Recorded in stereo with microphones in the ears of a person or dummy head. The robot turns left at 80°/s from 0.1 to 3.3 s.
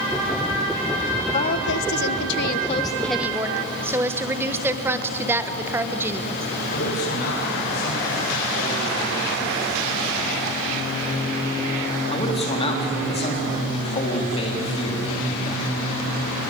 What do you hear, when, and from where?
1.3 s a woman speaking: 145° left, 1.2 m; by 6.5 s 15° right, 1.2 m
6.7 s a man speaking: 50° left (ahead or behind), 6 m
12.1 s a man speaking: 35° left (ahead or behind), 3.5 m